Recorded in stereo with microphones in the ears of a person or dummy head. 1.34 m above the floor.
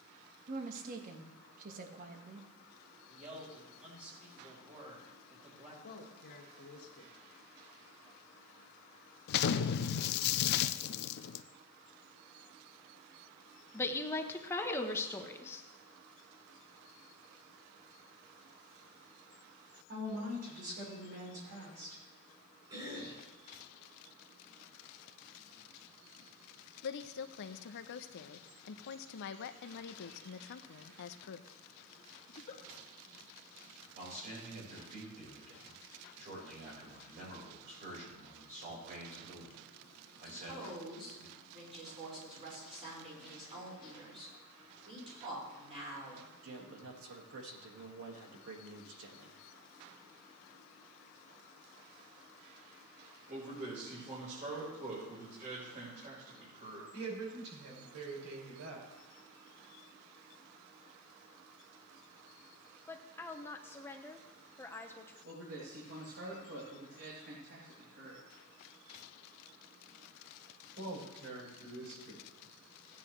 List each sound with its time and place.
0.5 s a woman speaking: 50° right (ahead or behind), 1.6 m
3.1 s a man speaking: 40° right (ahead or behind), 4.5 m
5.8 s a man speaking: 55° left (ahead or behind), 1.7 m
9.3 s an explosion: 55° left (ahead or behind), 0.5 m
13.7 s a woman speaking: 15° left (ahead or behind), 1.1 m
19.9 s a woman speaking: 55° right (ahead or behind), 5 m
22.7 s a cough: 25° right (ahead or behind), 7 m
26.8 s a woman speaking: 65° left (ahead or behind), 0.7 m
32.3 s a giggle: 45° left (ahead or behind), 2 m
33.9 s a man speaking: 45° right (ahead or behind), 5 m
40.2 s a woman speaking: 30° right (ahead or behind), 5 m
46.4 s a man speaking: 70° right (ahead or behind), 1.9 m
53.3 s a man speaking: 40° right (ahead or behind), 4.5 m
56.9 s a woman speaking: 75° right (ahead or behind), 5.5 m
62.9 s a woman speaking: 10° left (ahead or behind), 1.0 m
65.2 s a man speaking: 65° right (ahead or behind), 3 m
70.8 s a man speaking: 75° right (ahead or behind), 4.5 m